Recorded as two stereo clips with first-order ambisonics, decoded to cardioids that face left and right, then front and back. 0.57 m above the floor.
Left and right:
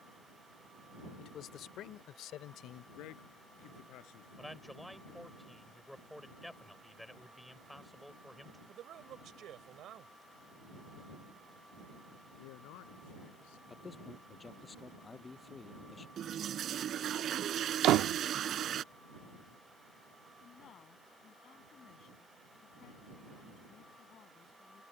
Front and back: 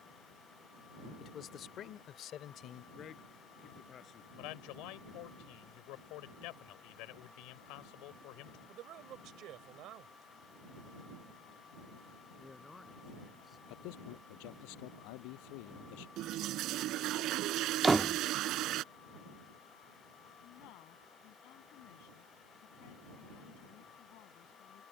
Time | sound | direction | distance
1.2 | a man speaking | 50° left | ?
2.9 | a man speaking | 55° left | ?
4.4 | a man speaking | straight ahead | ?
8.7 | a man speaking | 140° right | ?
12.4 | a man speaking | 80° left | ?
13.7 | a man speaking | 15° left | ?
16.2 | a toilet flushing | 145° right | ?
17.8 | a door slam | 105° right | ?
20.4 | a woman speaking | 30° left | ?